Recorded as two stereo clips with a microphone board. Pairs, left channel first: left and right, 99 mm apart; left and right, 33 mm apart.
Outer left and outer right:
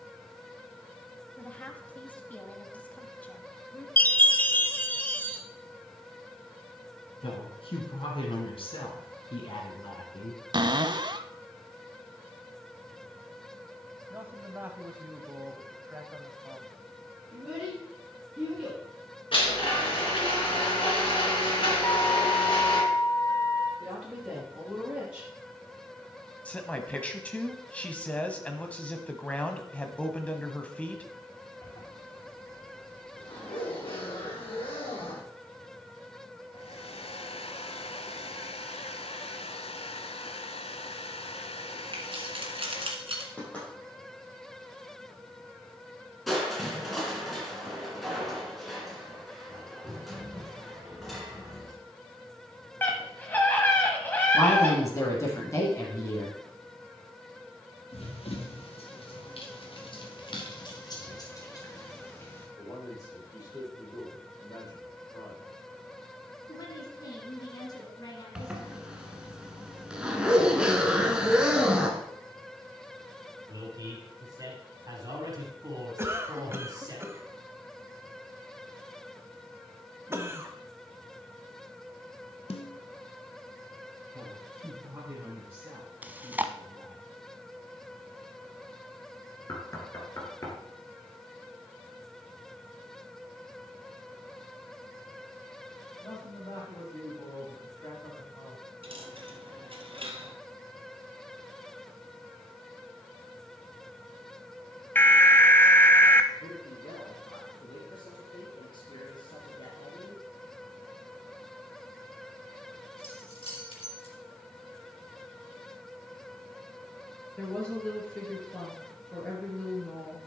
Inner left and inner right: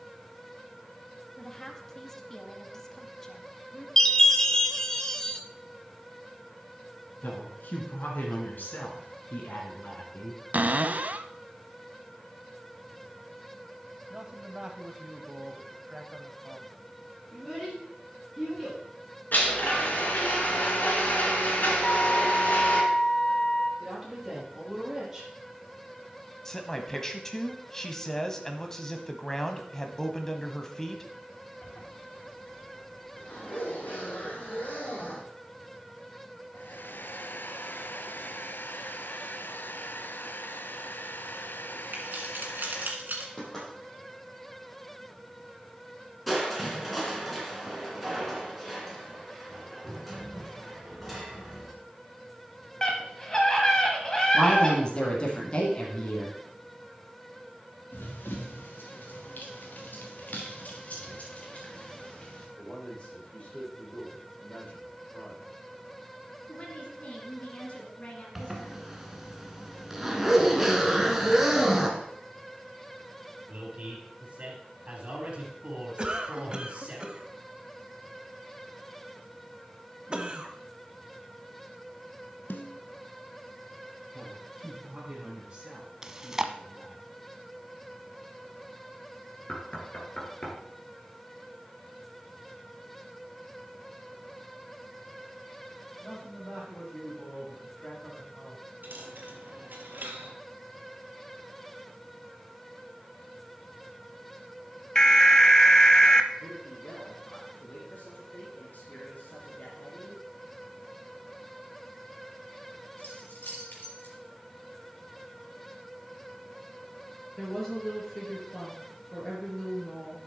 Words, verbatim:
with a half-pleased feeling of discomfiture. Though you brought it on yourself, he added, laughing. Nothing the matter with you, Bob. Crack on the top. You ready? Here we go. It ought to be dead. A little rich. Sent my picture to, she says, and looks as if the ground had opened under her feet. Why then is there a different date every year? For one instant, you searched the door. Imagine, try. One of these things, the answer that rang out differently. Loki, he said, has already fought for himself. Nothing the matter with you, Bob. Crack on the top. Would it be well, I thought, to wait for such a fate and experience such a death agony? There was a little figure plump for every little knoll.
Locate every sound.
1.4 s a woman speaking: 15° left (ahead or behind), 1.1 m
4.0 s a chime: 15° left (ahead or behind), 0.9 m
7.2 s a woman speaking: 60° left (ahead or behind), 2.5 m
10.5 s a cupboard door: 50° right (ahead or behind), 0.5 m
14.1 s a man speaking: 20° right (ahead or behind), 1.0 m
17.3 s a child speaking: 10° right (ahead or behind), 5.5 m
19.3 s a blender: 60° left (ahead or behind), 3.5 m
21.8 s a flute: 35° left (ahead or behind), 1.8 m
23.8 s a woman speaking: 10° right (ahead or behind), 5.5 m
26.4 s a man speaking: 15° left (ahead or behind), 1.2 m
31.6 s a zipper: 60° left (ahead or behind), 3.5 m
36.5 s a hair dryer: 85° left, 0.6 m
41.9 s keys jangling: 60° right (ahead or behind), 2.0 m
43.4 s knocking: 15° left (ahead or behind), 5 m
46.3 s crushing: centre (ahead or behind), 2.5 m
52.8 s a scream: 20° left (ahead or behind), 1.1 m
54.3 s a woman speaking: 30° left (ahead or behind), 2.5 m
57.9 s running footsteps: 85° left, 3 m; by 62.5 s 20° left (ahead or behind), 3 m
62.6 s a man speaking: 35° left (ahead or behind), 6 m
66.5 s a woman speaking: 40° left (ahead or behind), 2 m
68.3 s a zipper: 10° right (ahead or behind), 1.5 m
73.5 s a man speaking: 40° right (ahead or behind), 4 m
76.0 s a cough: 25° right (ahead or behind), 1.2 m
82.5 s a snare drum: 75° left (ahead or behind), 0.7 m
84.1 s a woman speaking: 25° right (ahead or behind), 2.5 m
86.0 s chewing: 20° right (ahead or behind), 0.6 m
89.5 s knocking: 35° left (ahead or behind), 2 m
96.0 s a man speaking: 35° left (ahead or behind), 5 m
98.8 s a dropped coin: 65° right (ahead or behind), 1.4 m
105.0 s an alarm: 20° left (ahead or behind), 0.8 m
106.4 s a man speaking: 50° left (ahead or behind), 3 m
113.0 s keys jangling: 70° left (ahead or behind), 3.5 m
117.4 s a woman speaking: 10° left (ahead or behind), 3.5 m